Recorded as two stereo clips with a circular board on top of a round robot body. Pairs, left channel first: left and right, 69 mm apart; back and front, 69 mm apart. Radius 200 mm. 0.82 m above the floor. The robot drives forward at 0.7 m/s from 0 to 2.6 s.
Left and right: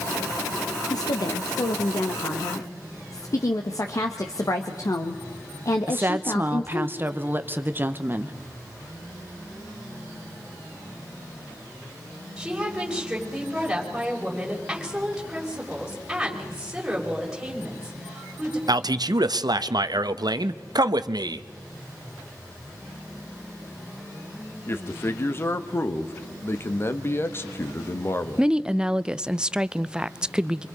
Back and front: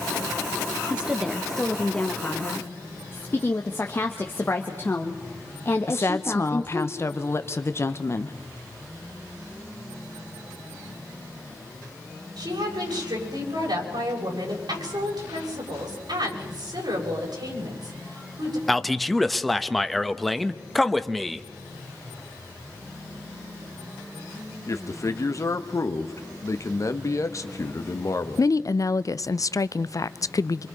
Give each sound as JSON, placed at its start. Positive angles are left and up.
{"t": 0.9, "sound": "a woman speaking", "azimuth_deg": 70, "distance_m": 1.4}
{"t": 5.9, "sound": "a woman speaking", "azimuth_deg": -140, "distance_m": 1.2}
{"t": 12.4, "sound": "a woman speaking", "azimuth_deg": -10, "distance_m": 6.0}
{"t": 18.7, "sound": "a man speaking", "azimuth_deg": -90, "distance_m": 1.1}
{"t": 24.7, "sound": "a man speaking", "azimuth_deg": 140, "distance_m": 1.6}
{"t": 28.4, "sound": "a woman speaking", "azimuth_deg": -165, "distance_m": 0.8}